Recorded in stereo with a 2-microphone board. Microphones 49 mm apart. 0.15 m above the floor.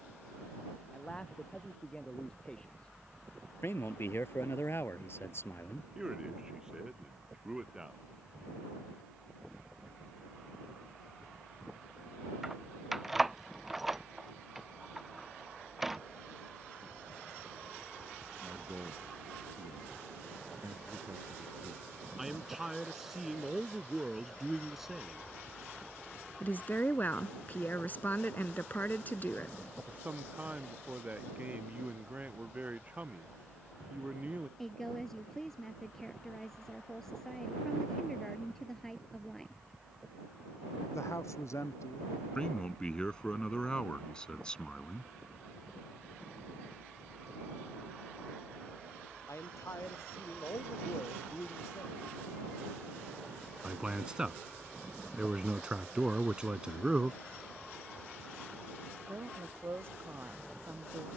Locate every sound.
0.9 s a man speaking: 15° left (ahead or behind)
3.6 s a man speaking: 55° left (ahead or behind)
6.0 s a man speaking: 15° right (ahead or behind)
12.4 s keys jangling: 5° right (ahead or behind)
18.4 s a man speaking: 85° right
22.2 s a man speaking: 5° right (ahead or behind)
26.4 s a woman speaking: 40° left (ahead or behind)
29.9 s a man speaking: 30° right (ahead or behind)
34.6 s a woman speaking: 5° left (ahead or behind)
40.9 s a man speaking: 80° left
42.4 s a man speaking: 20° left (ahead or behind)
49.3 s a man speaking: 75° left (ahead or behind)
53.6 s a man speaking: 20° right (ahead or behind)
59.1 s a woman speaking: 50° right (ahead or behind)